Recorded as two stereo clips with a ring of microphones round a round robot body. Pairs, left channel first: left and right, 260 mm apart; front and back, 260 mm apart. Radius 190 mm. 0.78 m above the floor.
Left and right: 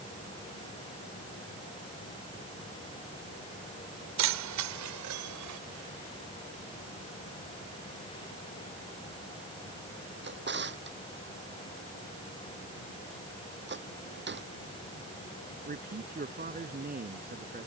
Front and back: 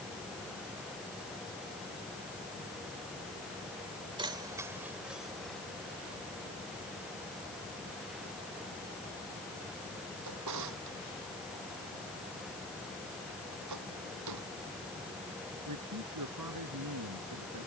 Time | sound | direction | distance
4.2 | keys jangling | 105° right | ?
10.2 | a drawer | 135° right | ?
15.7 | a man speaking | 145° right | ?